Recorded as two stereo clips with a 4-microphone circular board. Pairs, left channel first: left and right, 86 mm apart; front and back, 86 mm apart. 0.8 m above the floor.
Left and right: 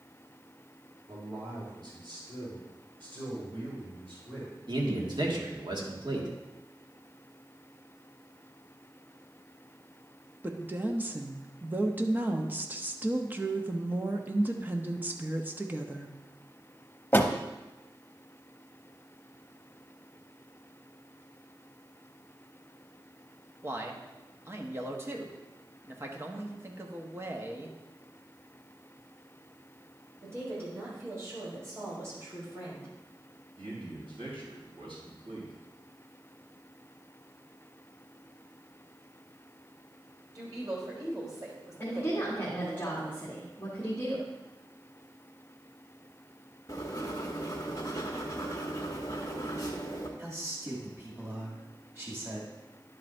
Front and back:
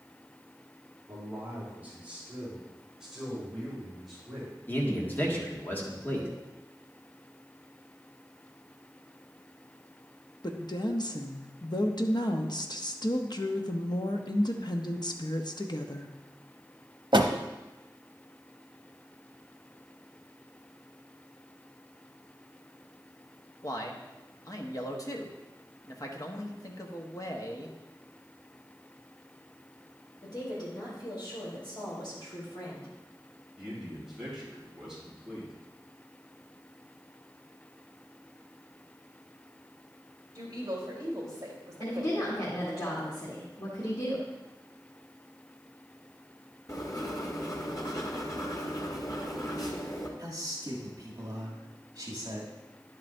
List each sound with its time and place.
1.1 s a man speaking: 120° right, 3 m; by 4.5 s 85° right, 4.5 m
4.7 s a man speaking: 65° right, 1.7 m
10.4 s a woman speaking: 25° right, 0.8 m
17.1 s a door slam: 155° left, 0.7 m
23.6 s a man speaking: 35° right, 1.0 m
30.2 s a woman speaking: 35° right, 5 m
33.6 s a man speaking: 95° right, 4.5 m
40.4 s a woman speaking: 130° right, 3.5 m
41.8 s a woman speaking: 30° left, 1.9 m
46.7 s writing: 45° left, 1.2 m
50.2 s a man speaking: 145° right, 2 m